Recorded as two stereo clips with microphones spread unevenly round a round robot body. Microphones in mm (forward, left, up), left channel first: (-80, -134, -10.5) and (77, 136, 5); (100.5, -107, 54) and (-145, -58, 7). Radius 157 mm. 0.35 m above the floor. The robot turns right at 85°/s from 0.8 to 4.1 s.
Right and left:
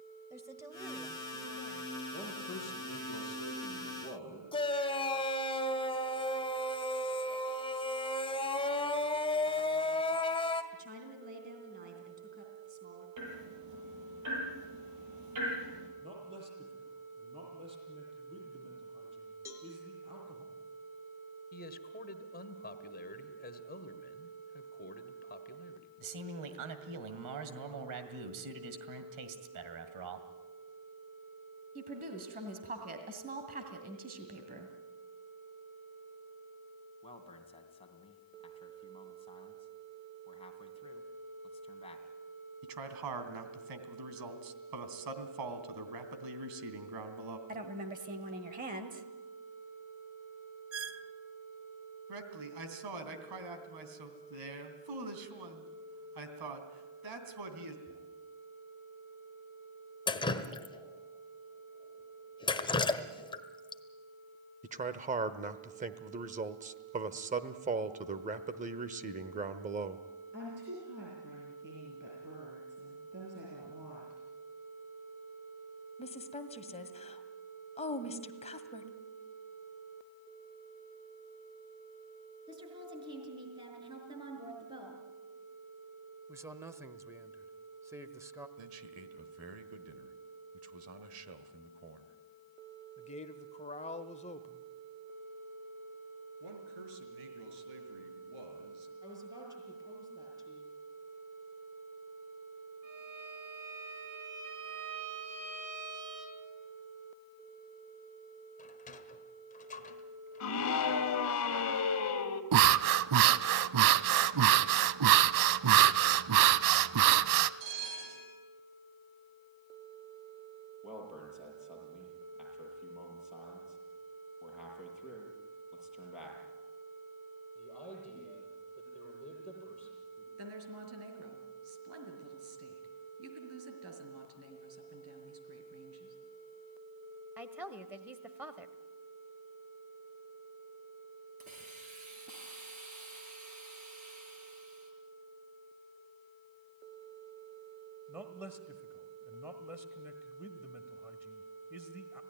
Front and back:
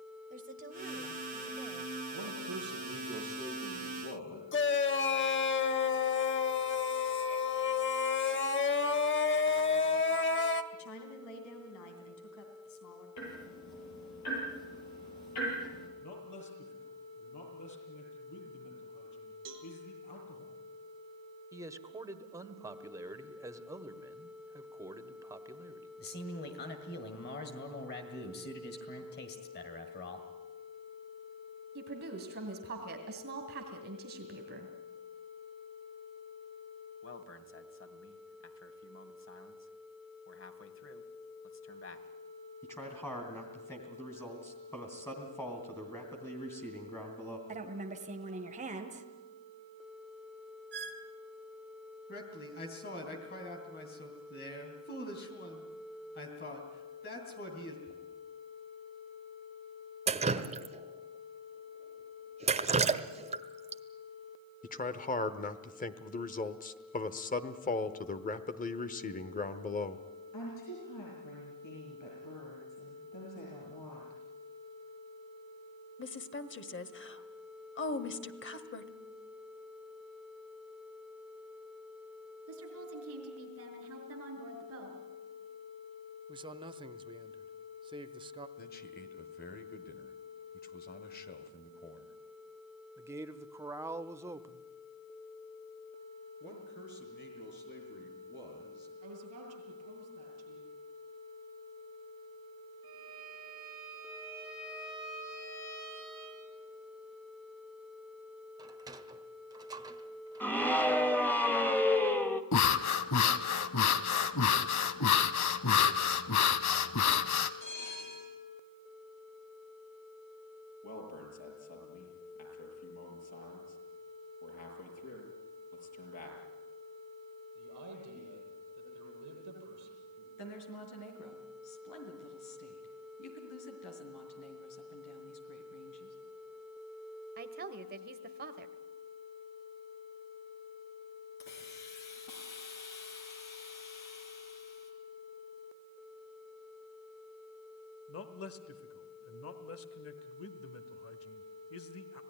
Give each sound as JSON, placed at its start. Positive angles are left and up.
{"t": 0.3, "sound": "a woman speaking", "azimuth_deg": 140, "distance_m": 1.8}
{"t": 2.1, "sound": "a man speaking", "azimuth_deg": 170, "distance_m": 8.5}
{"t": 4.5, "sound": "a shout", "azimuth_deg": -50, "distance_m": 2.5}
{"t": 10.7, "sound": "a woman speaking", "azimuth_deg": 0, "distance_m": 3.5}
{"t": 13.2, "sound": "ticking", "azimuth_deg": 25, "distance_m": 8.5}
{"t": 16.0, "sound": "a man speaking", "azimuth_deg": -15, "distance_m": 8.5}
{"t": 19.4, "sound": "a cowbell", "azimuth_deg": 140, "distance_m": 3.0}
{"t": 21.5, "sound": "a man speaking", "azimuth_deg": -145, "distance_m": 1.7}
{"t": 26.0, "sound": "a man speaking", "azimuth_deg": 45, "distance_m": 2.0}
{"t": 31.8, "sound": "a woman speaking", "azimuth_deg": 125, "distance_m": 2.0}
{"t": 37.0, "sound": "a man speaking", "azimuth_deg": -50, "distance_m": 2.5}
{"t": 42.6, "sound": "a man speaking", "azimuth_deg": 75, "distance_m": 3.0}
{"t": 47.5, "sound": "a woman speaking", "azimuth_deg": 120, "distance_m": 1.3}
{"t": 50.7, "sound": "a squeak", "azimuth_deg": 110, "distance_m": 0.6}
{"t": 52.1, "sound": "a man speaking", "azimuth_deg": 50, "distance_m": 3.5}
{"t": 57.9, "sound": "knocking", "azimuth_deg": 10, "distance_m": 5.0}
{"t": 60.1, "sound": "dripping", "azimuth_deg": 180, "distance_m": 1.1}
{"t": 64.6, "sound": "a man speaking", "azimuth_deg": 25, "distance_m": 1.0}
{"t": 70.3, "sound": "a woman speaking", "azimuth_deg": 0, "distance_m": 6.0}
{"t": 76.0, "sound": "a woman speaking", "azimuth_deg": -55, "distance_m": 1.8}
{"t": 82.5, "sound": "a woman speaking", "azimuth_deg": 135, "distance_m": 6.0}
{"t": 86.3, "sound": "a man speaking", "azimuth_deg": 140, "distance_m": 1.0}
{"t": 88.6, "sound": "a man speaking", "azimuth_deg": 40, "distance_m": 1.6}
{"t": 93.0, "sound": "a man speaking", "azimuth_deg": -150, "distance_m": 0.9}
{"t": 96.4, "sound": "a man speaking", "azimuth_deg": 45, "distance_m": 5.0}
{"t": 99.0, "sound": "a woman speaking", "azimuth_deg": 140, "distance_m": 7.5}
{"t": 102.8, "sound": "a violin", "azimuth_deg": 95, "distance_m": 4.5}
{"t": 108.6, "sound": "a sliding door", "azimuth_deg": -155, "distance_m": 1.4}
{"t": 110.4, "sound": "a scream", "azimuth_deg": -100, "distance_m": 1.9}
{"t": 112.5, "sound": "breathing", "azimuth_deg": 30, "distance_m": 0.6}
{"t": 117.6, "sound": "a bell", "azimuth_deg": 70, "distance_m": 5.5}
{"t": 120.8, "sound": "a man speaking", "azimuth_deg": -30, "distance_m": 7.0}
{"t": 127.5, "sound": "a man speaking", "azimuth_deg": 155, "distance_m": 9.5}
{"t": 130.4, "sound": "a woman speaking", "azimuth_deg": 15, "distance_m": 5.0}
{"t": 137.4, "sound": "a woman speaking", "azimuth_deg": 145, "distance_m": 1.2}
{"t": 141.4, "sound": "a hiss", "azimuth_deg": -5, "distance_m": 5.0}
{"t": 148.1, "sound": "a man speaking", "azimuth_deg": -25, "distance_m": 1.4}